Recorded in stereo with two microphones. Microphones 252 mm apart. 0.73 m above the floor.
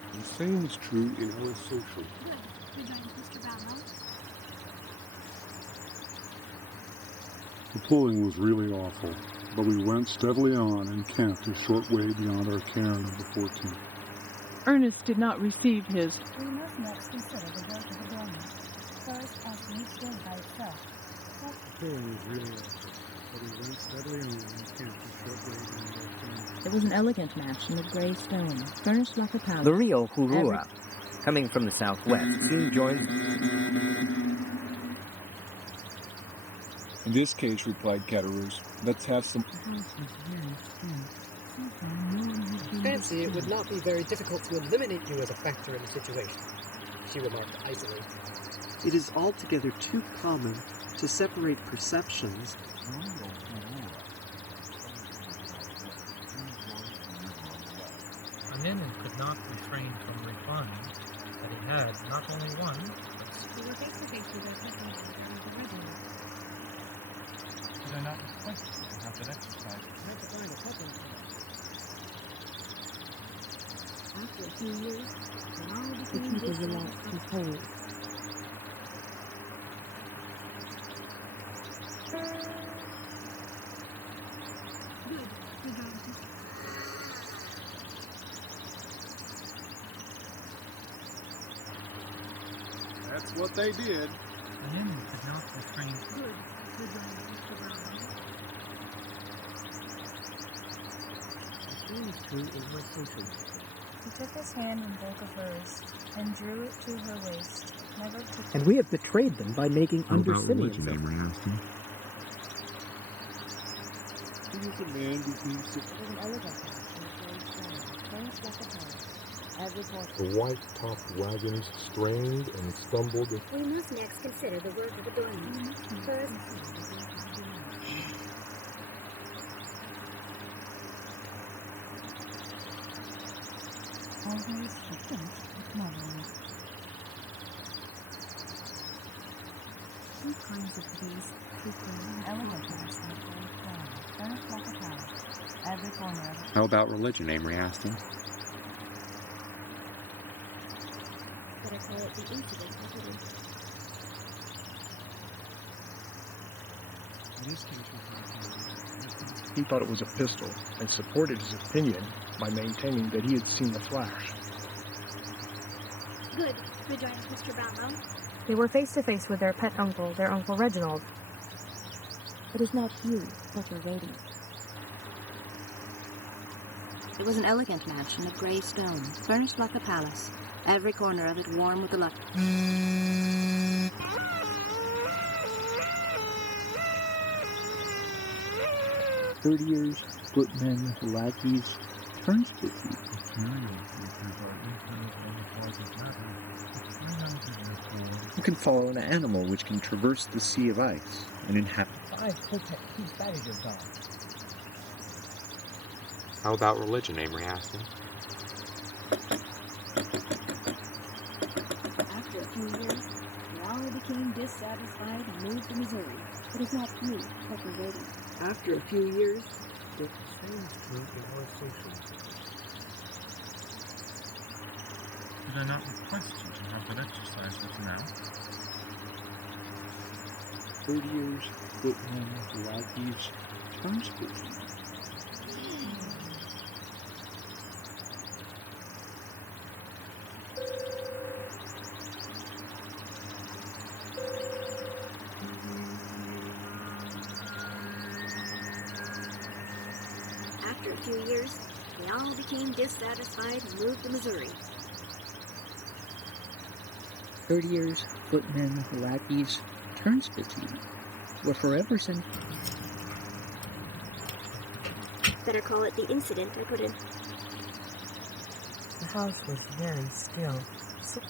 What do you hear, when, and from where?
0.1 s a man speaking: 25° left (ahead or behind); by 2.1 s 60° right (ahead or behind)
2.2 s a woman speaking: 85° right
7.7 s a man speaking: 20° right (ahead or behind)
14.7 s a woman speaking: 5° right (ahead or behind)
16.4 s a woman speaking: 15° right (ahead or behind)
21.7 s a man speaking: 40° right (ahead or behind)
26.6 s a woman speaking: 45° left (ahead or behind)
29.6 s a man speaking: 5° left (ahead or behind)
32.1 s an alarm: 55° left (ahead or behind)
37.0 s a man speaking: 30° right (ahead or behind)
39.5 s a woman speaking: 50° left (ahead or behind)
42.6 s a man speaking: 35° right (ahead or behind)
48.8 s a man speaking: 65° left (ahead or behind)
52.8 s a man speaking: 5° right (ahead or behind)
58.5 s a man speaking: 75° left (ahead or behind)
63.6 s a woman speaking: 80° right
67.8 s a man speaking: 5° right (ahead or behind)
70.0 s a man speaking: 55° left (ahead or behind)
74.1 s a woman speaking: 20° left (ahead or behind)
76.1 s a woman speaking: 25° right (ahead or behind)
82.1 s a piano: 10° right (ahead or behind)
85.0 s a woman speaking: 70° left (ahead or behind)
86.4 s a blender: 65° left (ahead or behind)
93.1 s a man speaking: 55° right (ahead or behind)
94.6 s a man speaking: 70° right (ahead or behind)
96.1 s a woman speaking: 65° left (ahead or behind)
101.7 s a man speaking: 70° left (ahead or behind)
104.0 s a woman speaking: 10° right (ahead or behind)
108.5 s a man speaking: 10° left (ahead or behind)
110.1 s a man speaking: 55° left (ahead or behind)
114.5 s a man speaking: 30° right (ahead or behind)
115.9 s a woman speaking: 10° right (ahead or behind)
120.2 s a man speaking: 25° left (ahead or behind)
123.5 s a woman speaking: 45° right (ahead or behind)
125.4 s a woman speaking: 35° right (ahead or behind)
127.8 s whispering: 75° left (ahead or behind)
134.2 s a woman speaking: 30° right (ahead or behind)
140.2 s a woman speaking: 60° left (ahead or behind)
142.0 s a woman speaking: 5° left (ahead or behind)
146.6 s a man speaking: 45° left (ahead or behind)
151.6 s a woman speaking: 50° right (ahead or behind)
157.4 s a man speaking: 80° left
159.6 s a man speaking: 5° left (ahead or behind)
166.3 s a woman speaking: 60° left (ahead or behind)
168.5 s a woman speaking: 10° right (ahead or behind)
172.5 s a woman speaking: 20° right (ahead or behind)
177.2 s a woman speaking: 70° right (ahead or behind)
182.3 s a phone buzzing: centre (ahead or behind)
184.0 s a squeak: 75° right (ahead or behind)
189.4 s a man speaking: 15° left (ahead or behind)
193.1 s a man speaking: 70° right (ahead or behind)
198.4 s a man speaking: 45° right (ahead or behind)
201.9 s a man speaking: 40° left (ahead or behind)
206.4 s a man speaking: 5° left (ahead or behind)
209.1 s knocking: 50° right (ahead or behind)
212.1 s a woman speaking: 20° left (ahead or behind)
216.5 s a woman speaking: 15° right (ahead or behind)
218.4 s a woman speaking: 65° left (ahead or behind)
220.2 s a man speaking: 70° left (ahead or behind)
225.5 s a man speaking: 65° right (ahead or behind)
230.9 s a man speaking: 30° left (ahead or behind)
235.3 s a gasp: 55° right (ahead or behind)
240.6 s a phone ringing: 5° left (ahead or behind)
245.4 s singing: 60° left (ahead or behind)
250.6 s a woman speaking: 70° right (ahead or behind)
257.5 s a man speaking: 45° right (ahead or behind)
262.3 s keys jangling: 80° left
265.5 s a woman speaking: 55° left (ahead or behind)
269.0 s a woman speaking: 10° left (ahead or behind)